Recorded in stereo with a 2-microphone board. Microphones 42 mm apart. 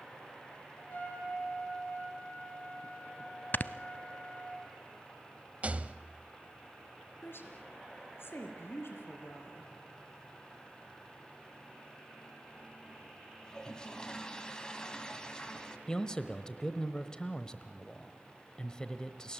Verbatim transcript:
So beautiful, girl. He also built a good number of towers upon the wall and fitted it to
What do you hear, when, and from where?
0.8 s a trumpet: 50° left (ahead or behind), 5.5 m
3.5 s snoring: 50° left (ahead or behind), 0.7 m
5.6 s a rattle: 35° right (ahead or behind), 0.9 m
7.2 s a woman speaking: 70° left (ahead or behind), 4.5 m
13.4 s a toilet flushing: 20° left (ahead or behind), 2.5 m
15.9 s a man speaking: 20° left (ahead or behind), 1.1 m